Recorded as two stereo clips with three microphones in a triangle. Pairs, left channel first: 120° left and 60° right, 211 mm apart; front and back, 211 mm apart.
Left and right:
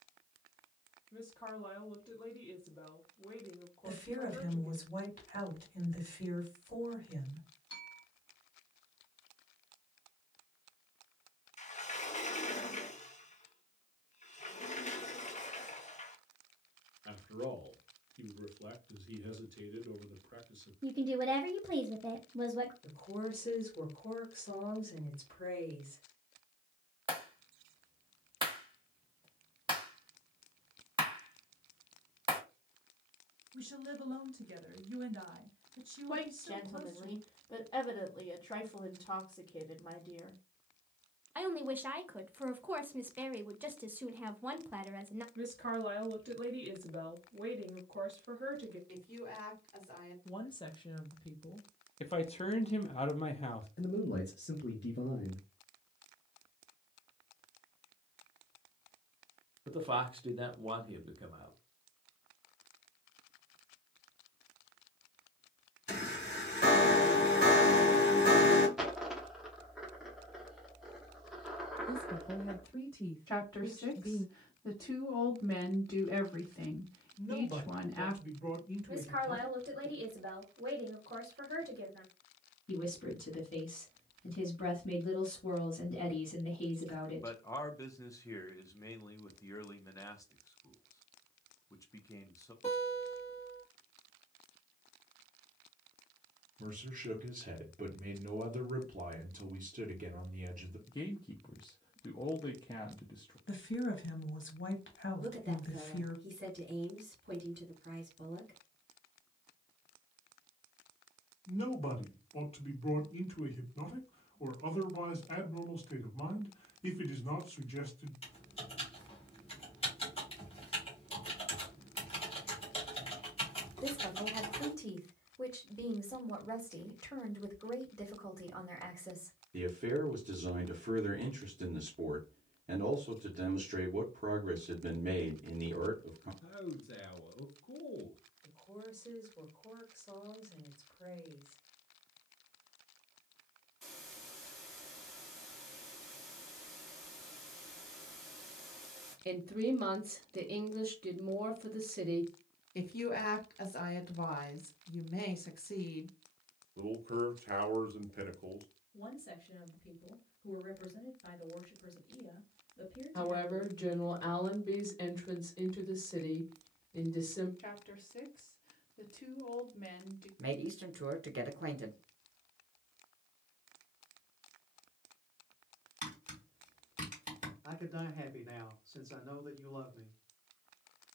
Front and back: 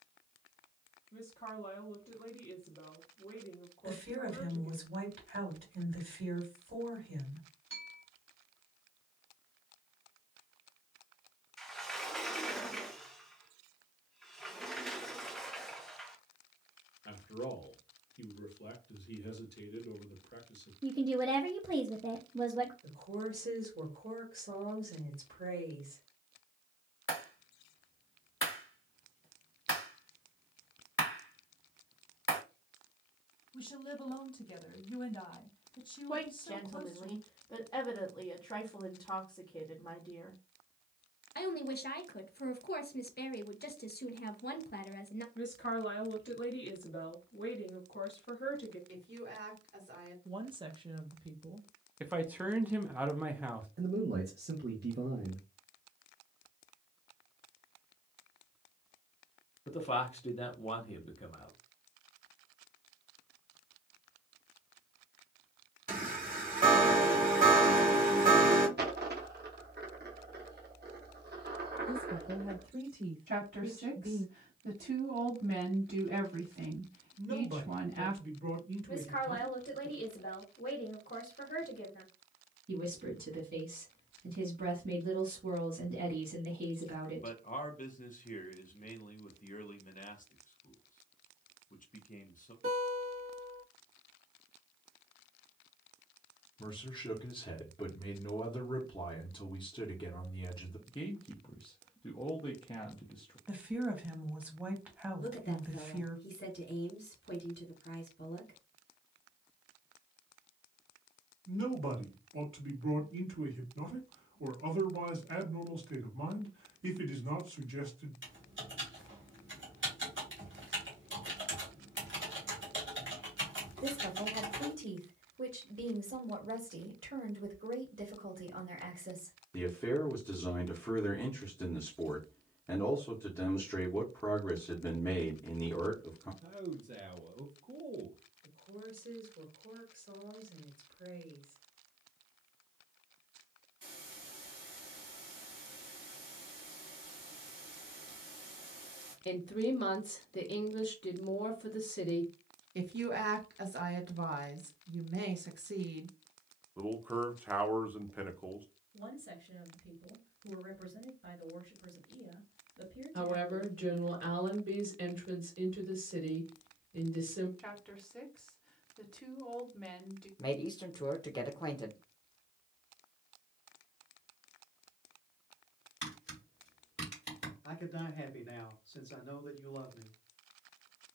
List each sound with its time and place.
1.1 s a woman speaking: 50° left, 0.8 m
3.8 s a woman speaking: 165° left, 2 m
7.7 s a bell: 175° right, 1.4 m
11.6 s a sliding door: 85° left, 0.5 m
17.1 s a man speaking: 35° right, 0.9 m
20.8 s a woman speaking: 120° right, 0.5 m
22.8 s a woman speaking: 165° left, 1.7 m
27.1 s a clap: 5° left, 1.3 m
33.5 s a woman speaking: 65° right, 1.0 m
36.1 s a woman speaking: 60° left, 0.7 m
41.4 s a woman speaking: 20° left, 0.6 m
45.4 s a woman speaking: 30° right, 1.4 m
48.9 s a woman speaking: 155° left, 1.4 m
50.2 s a woman speaking: 150° left, 0.6 m
52.0 s a man speaking: 105° left, 0.6 m
53.8 s a man speaking: 150° left, 0.6 m
59.7 s a man speaking: 20° right, 0.7 m
65.9 s a chime: 140° left, 1.3 m
68.8 s a dropped coin: 150° right, 1.0 m
71.9 s a woman speaking: straight behind, 2.0 m
73.3 s a woman speaking: 165° right, 1.9 m
77.2 s a man speaking: 160° left, 2.5 m
78.9 s a woman speaking: 30° right, 1.3 m
82.7 s a woman speaking: 145° left, 1.5 m
87.2 s a man speaking: 45° left, 0.7 m
92.6 s a guitar: 175° left, 1.4 m
96.6 s a man speaking: 55° right, 0.8 m
100.9 s a man speaking: 55° left, 0.6 m
103.5 s a woman speaking: 95° left, 0.9 m
105.2 s a woman speaking: 30° right, 1.6 m
111.5 s a man speaking: straight behind, 1.5 m
118.2 s typing on a keyboard: straight behind, 1.3 m
123.8 s a woman speaking: 165° right, 1.8 m
129.5 s a man speaking: 70° right, 0.8 m
136.4 s a man speaking: 130° left, 0.5 m
138.4 s a woman speaking: 160° right, 1.8 m
143.8 s a hiss: 150° right, 1.8 m
149.2 s a woman speaking: 20° right, 1.0 m
152.8 s a woman speaking: 155° left, 0.7 m
156.8 s a man speaking: 95° right, 0.6 m
158.9 s a woman speaking: 160° left, 1.9 m
163.1 s a woman speaking: 170° right, 2 m
167.6 s a woman speaking: 85° left, 0.9 m
170.4 s a man speaking: 70° right, 0.7 m
176.0 s tapping: 15° right, 1.4 m
177.6 s a man speaking: 15° left, 1.2 m